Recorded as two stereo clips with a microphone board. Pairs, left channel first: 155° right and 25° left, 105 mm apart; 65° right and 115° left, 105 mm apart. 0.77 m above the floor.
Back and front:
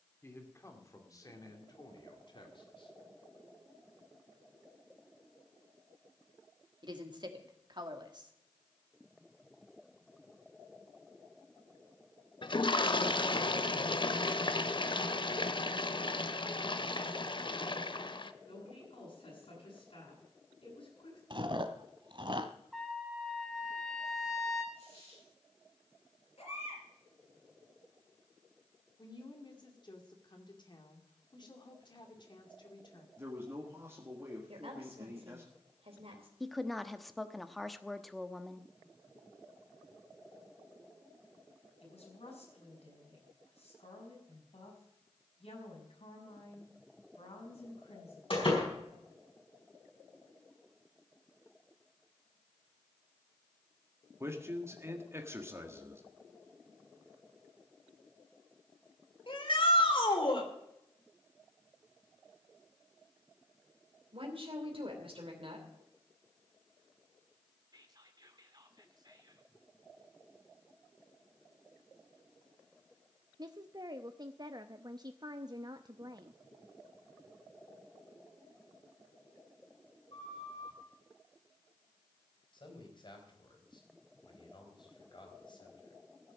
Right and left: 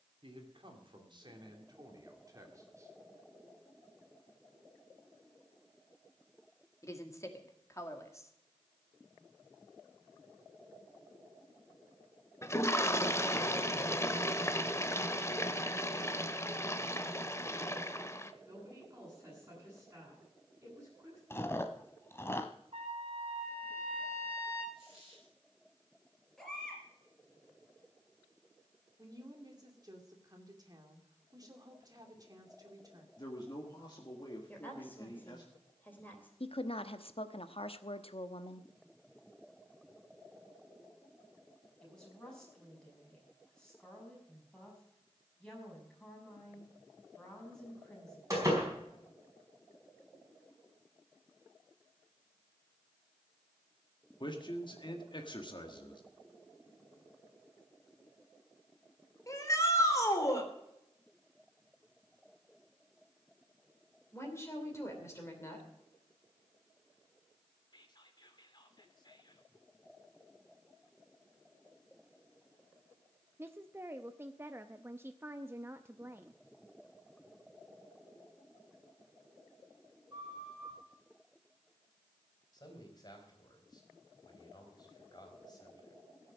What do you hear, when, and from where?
0.2 s a man speaking: 140° left, 2.5 m; by 2.9 s 175° left, 2.5 m
6.8 s a woman speaking: 10° right, 1.8 m
12.4 s a toilet flushing: 125° right, 0.8 m
18.5 s a woman speaking: straight behind, 9 m
21.3 s chewing: 5° right, 1.0 m
22.7 s a trumpet: 115° left, 3 m
24.7 s a dropped coin: 160° right, 8 m
26.4 s a baby crying: 155° right, 4.5 m
29.0 s a woman speaking: 165° left, 2.5 m
33.2 s a man speaking: 35° right, 1.7 m
34.5 s a woman speaking: 5° left, 3.5 m
36.4 s a woman speaking: 70° right, 1.0 m
41.8 s a woman speaking: 150° right, 5.5 m
48.3 s a door slam: 170° left, 5 m
54.2 s a man speaking: 40° right, 1.5 m
59.3 s a shout: 125° right, 3 m
64.1 s a woman speaking: 5° right, 3 m
67.7 s whispering: 25° right, 2.5 m
73.4 s a woman speaking: 55° left, 0.6 m
80.1 s a flute: 175° left, 7 m
82.5 s a man speaking: 115° right, 4 m